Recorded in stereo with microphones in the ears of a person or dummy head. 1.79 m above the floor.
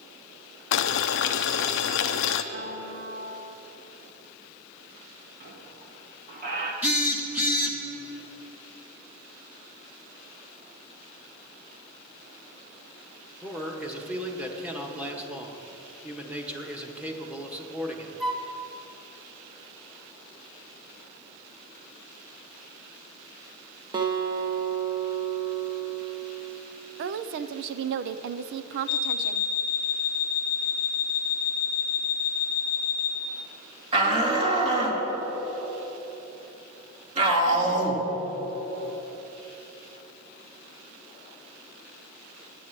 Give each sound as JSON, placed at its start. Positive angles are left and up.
{"t": 0.7, "sound": "boiling", "side_deg": 70, "distance_m": 0.6}
{"t": 2.5, "sound": "a piano", "side_deg": -50, "distance_m": 1.4}
{"t": 5.4, "sound": "a squeak", "side_deg": -50, "distance_m": 1.5}
{"t": 6.8, "sound": "a phone buzzing", "side_deg": -5, "distance_m": 1.5}
{"t": 13.4, "sound": "a man speaking", "side_deg": -10, "distance_m": 1.7}
{"t": 18.2, "sound": "a flute", "side_deg": 0, "distance_m": 0.7}
{"t": 23.9, "sound": "a guitar", "side_deg": -25, "distance_m": 1.1}
{"t": 27.0, "sound": "a woman speaking", "side_deg": -60, "distance_m": 0.5}
{"t": 28.9, "sound": "an alarm clock", "side_deg": 30, "distance_m": 3.5}
{"t": 33.9, "sound": "a shout", "side_deg": -40, "distance_m": 3.0}